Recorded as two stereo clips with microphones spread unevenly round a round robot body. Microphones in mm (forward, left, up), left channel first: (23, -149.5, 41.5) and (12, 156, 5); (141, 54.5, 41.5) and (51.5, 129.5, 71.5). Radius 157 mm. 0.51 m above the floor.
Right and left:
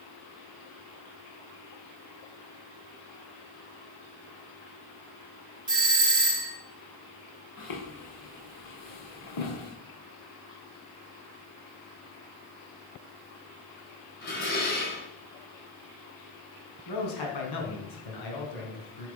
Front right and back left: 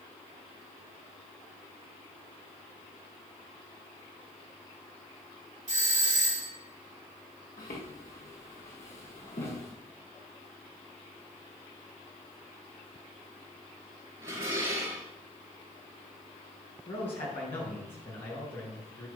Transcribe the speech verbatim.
Rose had by no means been idle during the three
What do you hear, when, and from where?
5.7 s a doorbell: 165° left, 2.5 m
7.6 s footsteps: 65° right, 3 m; by 9.7 s 85° right, 4 m
14.2 s dishes clattering: 150° right, 4 m
16.9 s a man speaking: 85° right, 4.5 m